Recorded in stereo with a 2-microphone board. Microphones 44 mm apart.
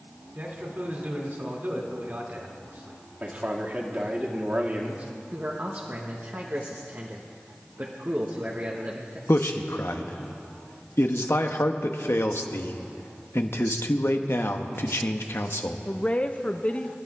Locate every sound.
0.3 s a man speaking: 45° right (ahead or behind), 2.5 m
3.2 s a man speaking: 40° right (ahead or behind), 2 m
5.3 s a man speaking: 45° right (ahead or behind), 1.3 m
9.3 s a man speaking: 70° left (ahead or behind), 1.0 m
15.9 s a woman speaking: 30° left (ahead or behind), 0.7 m